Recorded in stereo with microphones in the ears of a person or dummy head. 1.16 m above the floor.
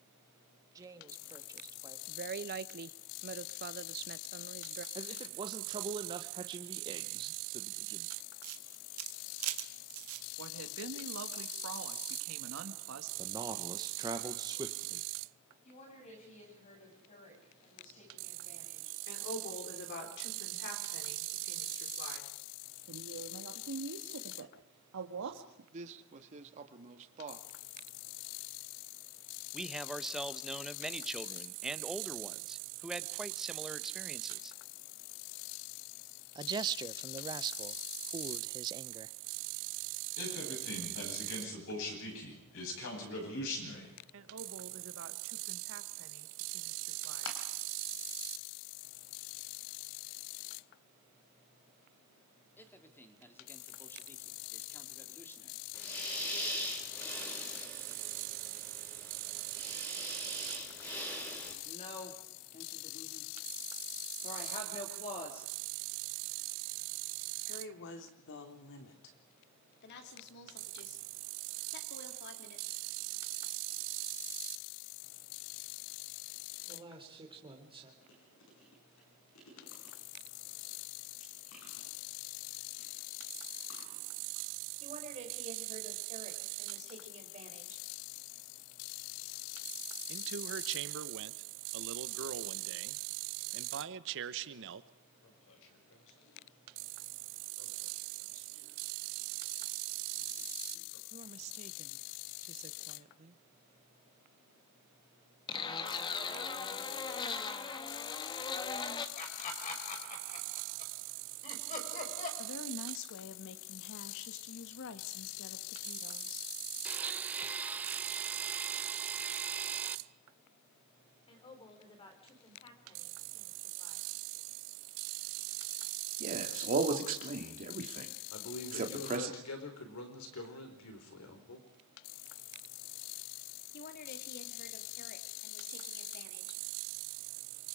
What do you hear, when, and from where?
0.8 s a woman speaking: 15° right (ahead or behind), 1.6 m
2.1 s a woman speaking: 45° right (ahead or behind), 0.6 m
5.0 s a man speaking: 25° right (ahead or behind), 1.1 m
8.4 s a camera shutter: 85° right, 1.8 m
10.4 s a woman speaking: 75° right (ahead or behind), 2 m
13.2 s a man speaking: 20° right (ahead or behind), 1.2 m
15.7 s a woman speaking: 40° left (ahead or behind), 8 m
19.1 s a woman speaking: 60° left (ahead or behind), 4.5 m
22.9 s a woman speaking: 70° right (ahead or behind), 1.6 m
25.7 s a man speaking: 35° right (ahead or behind), 1.7 m
29.5 s a man speaking: centre (ahead or behind), 0.8 m
36.4 s a man speaking: 20° right (ahead or behind), 0.5 m
40.2 s a man speaking: 70° left (ahead or behind), 9.5 m
44.1 s a woman speaking: 65° right (ahead or behind), 1.5 m
47.2 s crushing: 80° left, 4 m
52.6 s a man speaking: 15° left (ahead or behind), 2.5 m
55.7 s breathing: 15° left (ahead or behind), 6 m
61.6 s a woman speaking: 40° left (ahead or behind), 2.5 m
67.5 s a woman speaking: 60° left (ahead or behind), 2.5 m
69.8 s a woman speaking: 60° left (ahead or behind), 3 m
76.7 s a man speaking: 25° right (ahead or behind), 3 m
78.0 s chewing: 65° left (ahead or behind), 8 m
84.8 s a woman speaking: 35° right (ahead or behind), 4 m
90.1 s a man speaking: 60° right (ahead or behind), 1.2 m
95.2 s a man speaking: 70° left (ahead or behind), 6 m
101.1 s a woman speaking: 35° right (ahead or behind), 1.0 m
105.5 s a zipper: 25° left (ahead or behind), 1.4 m
109.2 s laughter: 45° left (ahead or behind), 6 m
112.4 s a woman speaking: 65° left (ahead or behind), 1.3 m
116.8 s a blender: 5° right (ahead or behind), 0.8 m
121.3 s a woman speaking: 25° left (ahead or behind), 4 m
126.2 s a man speaking: 40° right (ahead or behind), 2 m
128.3 s a man speaking: 80° left, 4 m
133.7 s a woman speaking: 55° left (ahead or behind), 2 m